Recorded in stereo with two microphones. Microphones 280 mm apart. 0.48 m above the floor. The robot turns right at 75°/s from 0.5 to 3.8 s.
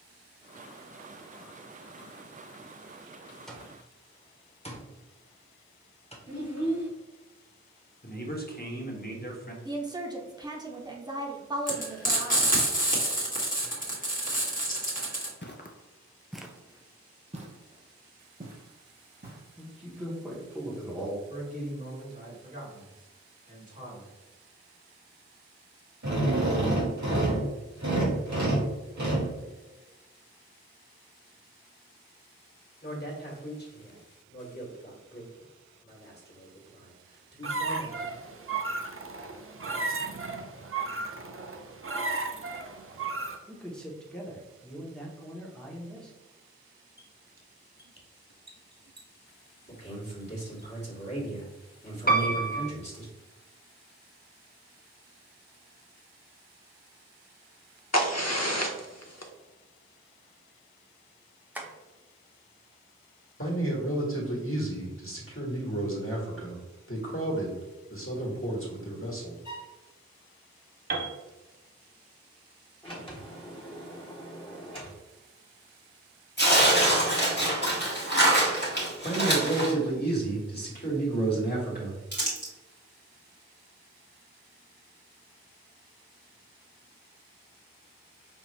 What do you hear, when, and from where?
3.5 s an alarm clock: centre (ahead or behind), 0.8 m; by 6.2 s 20° left (ahead or behind), 0.8 m
6.3 s a child speaking: 70° right (ahead or behind), 1.9 m
8.0 s a man speaking: 35° left (ahead or behind), 0.8 m
9.7 s a woman speaking: 15° right (ahead or behind), 0.8 m
11.7 s frying: 30° left (ahead or behind), 1.5 m
15.4 s footsteps: 40° left (ahead or behind), 0.5 m; by 19.4 s 35° right (ahead or behind), 1.9 m
19.6 s a man speaking: centre (ahead or behind), 0.9 m
21.3 s a man speaking: 25° right (ahead or behind), 1.9 m
26.0 s a drill: 75° right (ahead or behind), 1.1 m
32.8 s a man speaking: 35° left (ahead or behind), 1.3 m
37.4 s a squeak: 50° right (ahead or behind), 0.5 m
43.5 s a man speaking: 5° left (ahead or behind), 0.9 m
47.0 s a squeak: 65° right (ahead or behind), 0.8 m
49.7 s a man speaking: 25° left (ahead or behind), 1.9 m
52.1 s a piano: 30° left (ahead or behind), 0.5 m
57.9 s a crack: 65° left (ahead or behind), 0.6 m
61.5 s tapping: 5° right (ahead or behind), 0.7 m
63.4 s a man speaking: 50° left (ahead or behind), 1.3 m
69.5 s a violin: 75° left (ahead or behind), 1.1 m
70.9 s a piano: 40° right (ahead or behind), 1.0 m
72.8 s a sliding door: 20° left (ahead or behind), 1.1 m
76.4 s tearing paper: 40° left (ahead or behind), 1.4 m
79.0 s a man speaking: 35° left (ahead or behind), 1.5 m
82.1 s crumpling: 40° left (ahead or behind), 1.8 m